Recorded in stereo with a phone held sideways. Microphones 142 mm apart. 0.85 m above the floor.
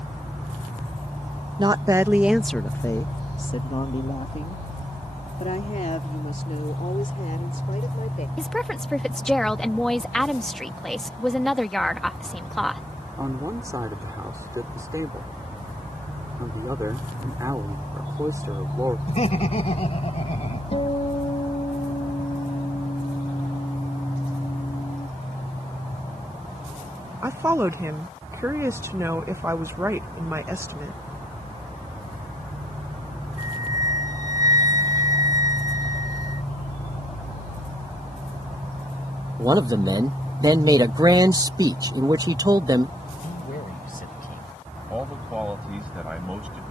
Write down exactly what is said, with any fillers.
Not badly answered, Faith, said Mondi, laughing. But I have, you must know, always had, in spite of my ban. His preference for Fitzgerald and Moy's Adams Street place was another yard off the same cloth. On one side of the house stood the stable. On the other, an alley or a cloister of laurel. I followed him, curious to know if I was right in my estimate. One of the men then made a grand speech in which he told them, "Be wary," said the king. All the qualities that I most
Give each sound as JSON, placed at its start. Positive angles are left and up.
{"t": 1.6, "sound": "a woman speaking", "side_deg": -35}
{"t": 8.4, "sound": "a woman speaking", "side_deg": 5}
{"t": 13.2, "sound": "a man speaking", "side_deg": -25}
{"t": 19.1, "sound": "laughter", "side_deg": 50}
{"t": 20.7, "sound": "a guitar", "side_deg": 45}
{"t": 27.2, "sound": "a woman speaking", "side_deg": -20}
{"t": 33.4, "sound": "a flute", "side_deg": -25}
{"t": 39.4, "sound": "a man speaking", "side_deg": -30}
{"t": 43.2, "sound": "a man speaking", "side_deg": 85}
{"t": 44.9, "sound": "a man speaking", "side_deg": -10}